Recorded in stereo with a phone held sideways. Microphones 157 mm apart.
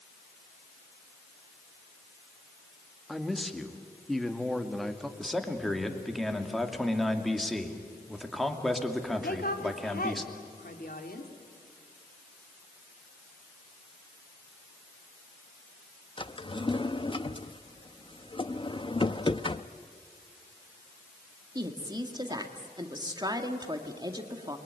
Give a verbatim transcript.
I miss you, even more than I thought. The second period began in five twenty-nine B C with the conquest of the country by Cambyses. Cried the audience. He had seized his axe and was striding toward the edge of the forest.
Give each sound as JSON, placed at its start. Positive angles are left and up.
{"t": 3.1, "sound": "a man speaking", "side_deg": 0, "distance_m": 2.0}
{"t": 5.2, "sound": "a man speaking", "side_deg": 0, "distance_m": 2.5}
{"t": 9.2, "sound": "a woman speaking", "side_deg": 70, "distance_m": 3.0}
{"t": 16.2, "sound": "a drawer", "side_deg": 30, "distance_m": 0.6}
{"t": 21.6, "sound": "a woman speaking", "side_deg": -25, "distance_m": 1.8}